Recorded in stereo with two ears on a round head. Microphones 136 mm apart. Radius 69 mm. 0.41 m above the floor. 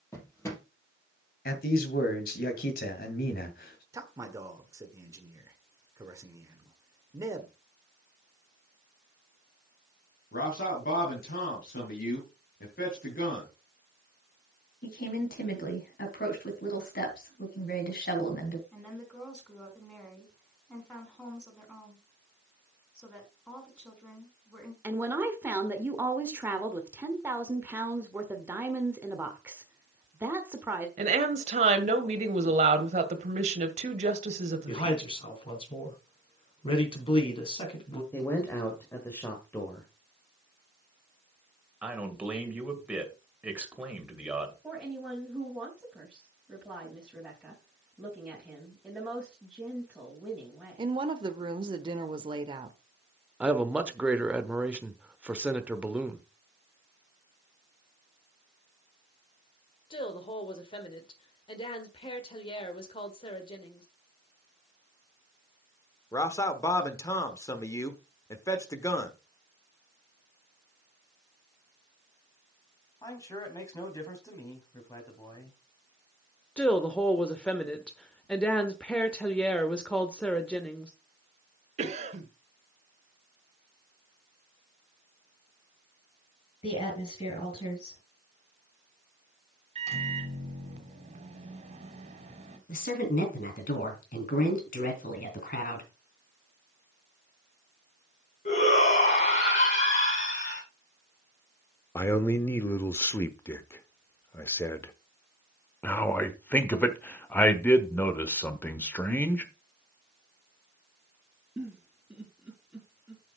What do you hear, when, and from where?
0.1 s a drawer: 20° left (ahead or behind), 3.5 m
1.4 s a man speaking: 65° left (ahead or behind), 2.5 m
3.9 s a man speaking: 20° right (ahead or behind), 1.6 m
10.3 s a man speaking: 65° left (ahead or behind), 3.5 m
14.8 s a woman speaking: 65° left (ahead or behind), 3.5 m
18.7 s a woman speaking: 5° left (ahead or behind), 4.5 m
24.8 s a woman speaking: 15° right (ahead or behind), 1.4 m
31.0 s a woman speaking: 45° right (ahead or behind), 1.7 m
34.7 s a man speaking: 40° left (ahead or behind), 3.5 m
38.1 s a man speaking: 15° left (ahead or behind), 1.6 m
41.8 s a man speaking: 10° right (ahead or behind), 2.5 m
44.6 s a woman speaking: 5° right (ahead or behind), 3 m
50.8 s a woman speaking: 30° right (ahead or behind), 0.9 m
53.4 s a man speaking: 10° right (ahead or behind), 0.9 m
59.9 s a woman speaking: 35° left (ahead or behind), 1.7 m
66.1 s a man speaking: 20° left (ahead or behind), 1.1 m
73.0 s a man speaking: 25° left (ahead or behind), 3.5 m
76.6 s a woman speaking: 10° left (ahead or behind), 0.9 m
81.8 s a cough: 45° right (ahead or behind), 1.3 m
86.6 s a woman speaking: 35° left (ahead or behind), 5 m
89.8 s a microwave: 45° right (ahead or behind), 2 m
92.7 s a woman speaking: 55° left (ahead or behind), 3.5 m
98.5 s a shout: 50° left (ahead or behind), 4.5 m
102.0 s a man speaking: 15° left (ahead or behind), 0.8 m
105.8 s a man speaking: 10° left (ahead or behind), 1.1 m
111.6 s a giggle: 10° right (ahead or behind), 4.5 m